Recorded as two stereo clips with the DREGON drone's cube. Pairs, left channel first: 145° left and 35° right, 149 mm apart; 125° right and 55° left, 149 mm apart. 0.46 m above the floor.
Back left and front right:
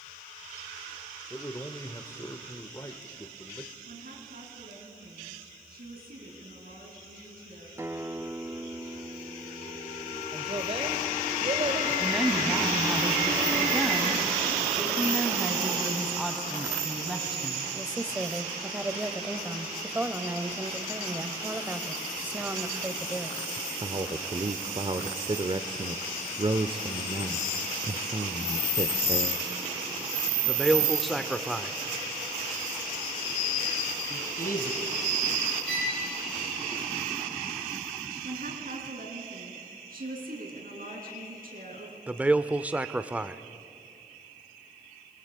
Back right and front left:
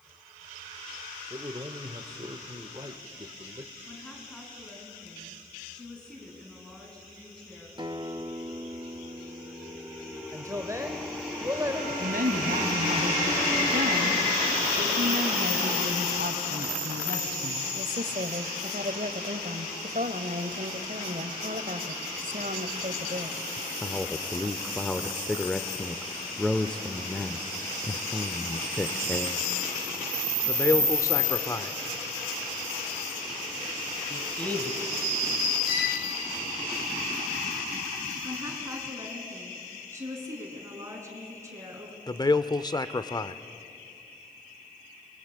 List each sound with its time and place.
1.3 s a man speaking: 90° left, 1.3 m
3.9 s a woman speaking: 40° right, 5.5 m
7.8 s a guitar: 25° left, 0.8 m
10.3 s a woman speaking: 10° right, 1.8 m
11.9 s a woman speaking: 55° left, 2.5 m
17.7 s a woman speaking: 45° left, 1.5 m
23.6 s a man speaking: 40° right, 0.9 m
30.5 s a man speaking: 125° right, 1.2 m
34.1 s a man speaking: 155° left, 2.5 m
35.7 s a violin: 25° right, 9.5 m
38.2 s a woman speaking: 15° right, 5 m
42.1 s a man speaking: 105° right, 0.8 m